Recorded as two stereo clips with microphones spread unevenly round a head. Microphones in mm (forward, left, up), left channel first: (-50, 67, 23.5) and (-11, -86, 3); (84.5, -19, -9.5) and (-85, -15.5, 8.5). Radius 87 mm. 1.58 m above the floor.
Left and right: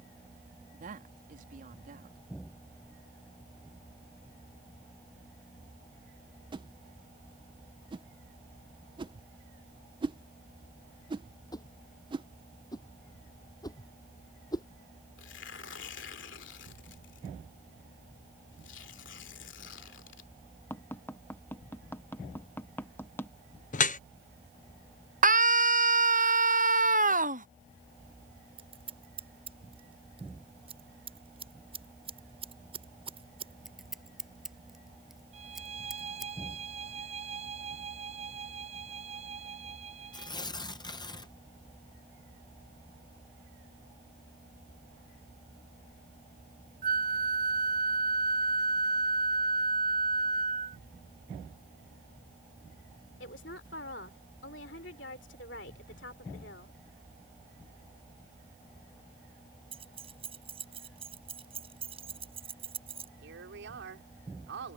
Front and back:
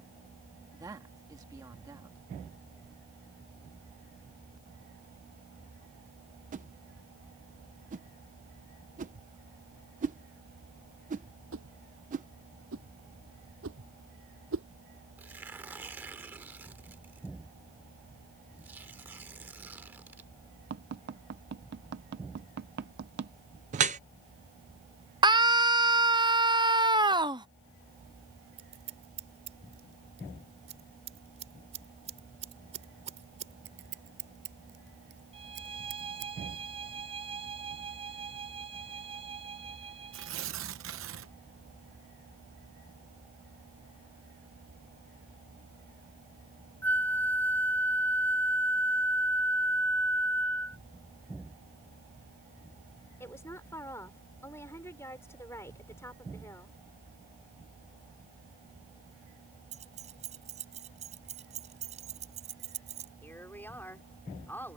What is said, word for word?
That is beyond doubt. It was not far off, only a hundred yards to the right at the top of the hill. Here we are, all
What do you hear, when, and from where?
0.7 s a woman speaking: 110° right
6.5 s a whoosh: 140° right
11.5 s a whoosh: 170° left
15.2 s tearing paper: 100° left
20.7 s tapping: 175° left
23.7 s dripping: 135° left
25.2 s a scream: 115° right
28.6 s scissors: 130° right
33.6 s scissors: 165° right
35.3 s a violin: 125° right
40.1 s tearing paper: 170° left
46.8 s a flute: 85° right
53.2 s a woman speaking: 75° left
59.7 s keys jangling: 130° right
63.2 s a woman speaking: 80° right